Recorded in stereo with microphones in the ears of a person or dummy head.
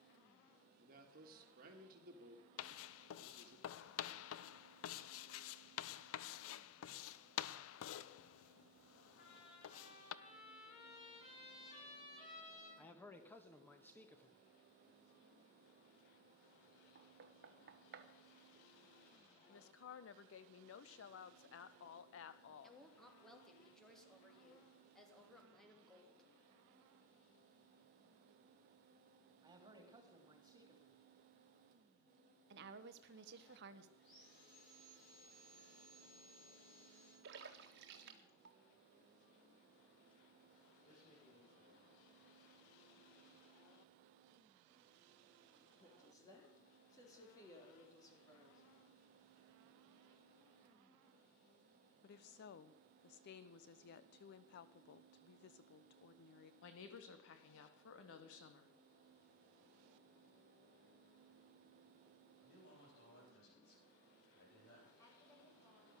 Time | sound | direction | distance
0.8 | a man speaking | 55° right (ahead or behind) | 1.9 m
2.6 | writing | 80° left | 0.5 m
9.2 | a trumpet | 45° left (ahead or behind) | 8.5 m
12.8 | a man speaking | 10° left (ahead or behind) | 1.5 m
16.9 | knocking | 60° right (ahead or behind) | 0.9 m
19.5 | a woman speaking | 80° left | 1.1 m
22.6 | a woman speaking | 5° left (ahead or behind) | 2.5 m
29.4 | a man speaking | 20° right (ahead or behind) | 2.5 m
32.5 | a woman speaking | 65° right (ahead or behind) | 0.9 m
34.0 | sawing | 70° left (ahead or behind) | 8.5 m
37.2 | a splash | 65° right (ahead or behind) | 1.5 m
40.8 | a man speaking | 45° left (ahead or behind) | 7.5 m
45.7 | a woman speaking | 20° left (ahead or behind) | 4 m
52.0 | a woman speaking | 60° left (ahead or behind) | 0.9 m
56.6 | a woman speaking | 75° left (ahead or behind) | 2 m
62.4 | a man speaking | 65° left (ahead or behind) | 9 m
65.0 | a woman speaking | 20° left (ahead or behind) | 6 m